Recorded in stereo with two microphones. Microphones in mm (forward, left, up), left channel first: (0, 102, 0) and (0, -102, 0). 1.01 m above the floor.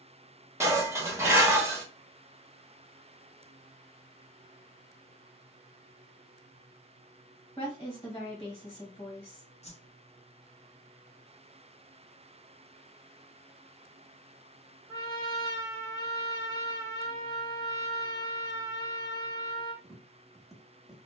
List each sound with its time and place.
0.6 s dishes clattering: 15° right (ahead or behind), 0.7 m
7.6 s a woman speaking: 20° left (ahead or behind), 1.2 m
9.6 s a whoosh: 30° left (ahead or behind), 0.5 m
14.9 s a trumpet: 20° left (ahead or behind), 0.8 m
19.8 s tapping: centre (ahead or behind), 0.9 m